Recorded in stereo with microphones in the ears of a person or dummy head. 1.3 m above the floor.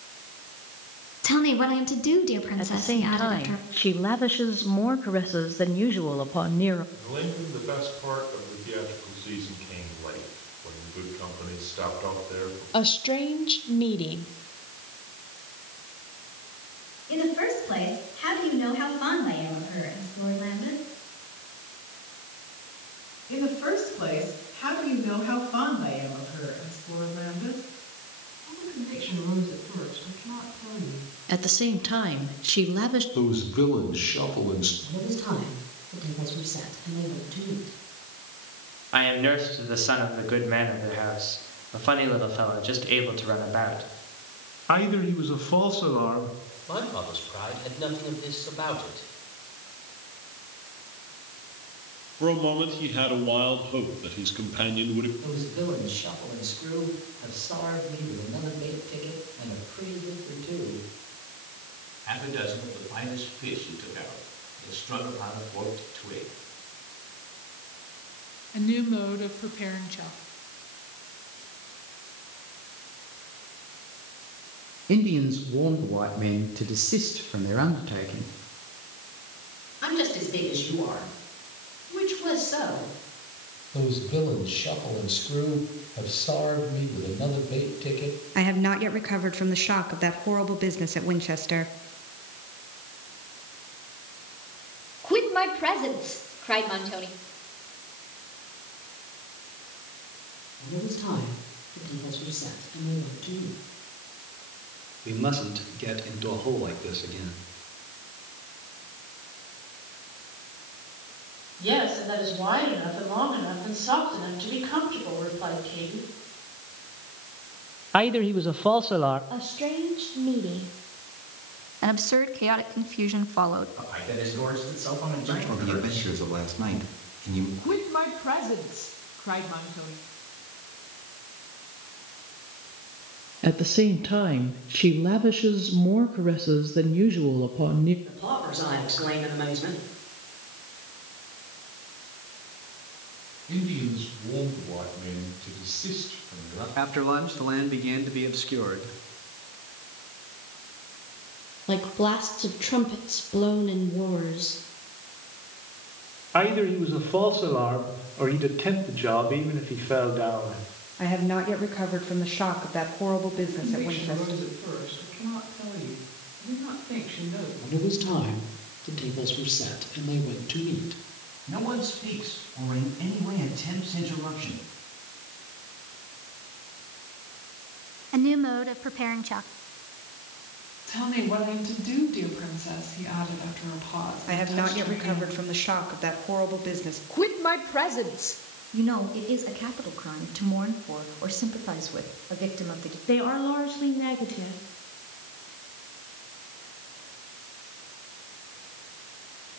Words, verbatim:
Tell me what I am to do, dear At the princess, he same added after. time, she lavishes more caresses than usual upon Nero. In Lincoln, the best part of the theatrical season came late, when the good company stopped off there for A strange meeting. In the first place, how do you know how fond I am of her, Miss Lord Lambeth? In the first place, how do you know how fond I am of her, Miss Lord Lambeth? How the conviction arose at first, I cannot tell you. At the same time, she lavished those villains shuffle and When it was time, the tables were set, and they went to eat. I am nurse to the son of the good man of their house, a funny little fellow just able to run about. Either he was a false alarm. My father's pride had nothing of this about it. For a moment he had a wild hope that his companion would have... Those villains shuffle and screw have starved me with another bait ticket and a pretty good for two. Half a dozen of the finest fish he took out, and strung upon a forked twig. A new mode of preparing chow. Indians warned the white men to desist from their undertaking. I'm just as big as you are. Which was so. Those villains Shuffle and Screw have starved me with another bait ticket. I have not yet recovered from the shock of that horrible business at Winchester. Quit my presence, cried Montoni. When it was time, the tables were set, and they went to eat. We mustn't get into a hole like this again. Yes, and that is wide enough and long enough and soft enough to be comfortable, replied Katie. Either he was a false alarm. A strange meeting. An absurd, chaotic confusion followed. A pipe that has gorged itself on a giant For the adventures of last night. Can you quit my presence? Cried Montoni. At the same time, she lavishes more caresses than usual upon Nick. The paupers, I exclaim in amazement. Indians warned the white men to desist from their... After lunch, the land began to be obscured. Like blasts of trumpets blown in wars. Either he was a false alarm, or he'd attempt the job even if he fell down. I have not yet recovered from the shock of that horrible business at Winchester. At first, I cannot tell you. I did not think she knew. When it was time, the tables were set, and they went to eat. No one speaks or in any way attempts interruption. A new mode of preparing chow. Tell me what I am to do, dear princess, he added after a pause. I have not yet recovered hand. from the shock of that horrible business. Quit my presence! You know, it is a capital crime to mourn for or sympathize with a victim of the... They are largely negative.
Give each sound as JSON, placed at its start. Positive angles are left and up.
{"t": 1.2, "sound": "a woman speaking", "side_deg": 70, "distance_m": 1.2}
{"t": 2.6, "sound": "a woman speaking", "side_deg": 10, "distance_m": 0.8}
{"t": 6.9, "sound": "a man speaking", "side_deg": -45, "distance_m": 6.0}
{"t": 12.7, "sound": "a woman speaking", "side_deg": 30, "distance_m": 1.1}
{"t": 17.1, "sound": "a woman speaking", "side_deg": 85, "distance_m": 6.0}
{"t": 23.3, "sound": "a woman speaking", "side_deg": 80, "distance_m": 7.0}
{"t": 28.5, "sound": "a woman speaking", "side_deg": -25, "distance_m": 9.5}
{"t": 31.3, "sound": "a woman speaking", "side_deg": -65, "distance_m": 1.4}
{"t": 33.1, "sound": "a man speaking", "side_deg": 75, "distance_m": 2.5}
{"t": 34.8, "sound": "a man speaking", "side_deg": -70, "distance_m": 7.0}
{"t": 38.9, "sound": "a man speaking", "side_deg": -70, "distance_m": 2.5}
{"t": 44.7, "sound": "a man speaking", "side_deg": 80, "distance_m": 1.8}
{"t": 46.7, "sound": "a man speaking", "side_deg": 25, "distance_m": 5.5}
{"t": 52.2, "sound": "a man speaking", "side_deg": -45, "distance_m": 1.9}
{"t": 55.2, "sound": "a man speaking", "side_deg": -85, "distance_m": 6.0}
{"t": 62.1, "sound": "a man speaking", "side_deg": -90, "distance_m": 7.0}
{"t": 68.5, "sound": "a woman speaking", "side_deg": 55, "distance_m": 1.7}
{"t": 74.9, "sound": "a man speaking", "side_deg": -70, "distance_m": 1.3}
{"t": 79.8, "sound": "a woman speaking", "side_deg": 65, "distance_m": 6.0}
{"t": 83.7, "sound": "a man speaking", "side_deg": 30, "distance_m": 6.5}
{"t": 88.3, "sound": "a woman speaking", "side_deg": -45, "distance_m": 0.9}
{"t": 95.0, "sound": "a woman speaking", "side_deg": 5, "distance_m": 3.0}
{"t": 100.6, "sound": "a man speaking", "side_deg": 60, "distance_m": 3.5}
{"t": 105.0, "sound": "a man speaking", "side_deg": -40, "distance_m": 3.0}
{"t": 111.6, "sound": "a woman speaking", "side_deg": -20, "distance_m": 8.0}
{"t": 117.9, "sound": "a man speaking", "side_deg": -5, "distance_m": 0.6}
{"t": 119.3, "sound": "a woman speaking", "side_deg": -30, "distance_m": 1.4}
{"t": 121.8, "sound": "a woman speaking", "side_deg": -80, "distance_m": 0.7}
{"t": 123.8, "sound": "a man speaking", "side_deg": -55, "distance_m": 6.0}
{"t": 125.3, "sound": "a man speaking", "side_deg": -80, "distance_m": 3.0}
{"t": 127.6, "sound": "a woman speaking", "side_deg": 80, "distance_m": 1.5}
{"t": 133.4, "sound": "a woman speaking", "side_deg": -40, "distance_m": 0.6}
{"t": 138.1, "sound": "a man speaking", "side_deg": -50, "distance_m": 5.0}
{"t": 143.5, "sound": "a man speaking", "side_deg": -30, "distance_m": 7.5}
{"t": 146.8, "sound": "a man speaking", "side_deg": -75, "distance_m": 1.7}
{"t": 151.7, "sound": "a woman speaking", "side_deg": 30, "distance_m": 1.2}
{"t": 156.3, "sound": "a man speaking", "side_deg": -10, "distance_m": 3.0}
{"t": 161.0, "sound": "a woman speaking", "side_deg": 10, "distance_m": 1.5}
{"t": 163.3, "sound": "a woman speaking", "side_deg": -55, "distance_m": 6.5}
{"t": 167.6, "sound": "a man speaking", "side_deg": 45, "distance_m": 3.5}
{"t": 171.5, "sound": "a man speaking", "side_deg": -20, "distance_m": 8.5}
{"t": 178.1, "sound": "a woman speaking", "side_deg": -60, "distance_m": 0.5}
{"t": 180.9, "sound": "a woman speaking", "side_deg": 45, "distance_m": 3.5}
{"t": 184.3, "sound": "a woman speaking", "side_deg": -45, "distance_m": 1.7}
{"t": 187.1, "sound": "a woman speaking", "side_deg": 20, "distance_m": 1.4}
{"t": 188.7, "sound": "a woman speaking", "side_deg": -70, "distance_m": 2.5}
{"t": 193.1, "sound": "a woman speaking", "side_deg": 55, "distance_m": 2.0}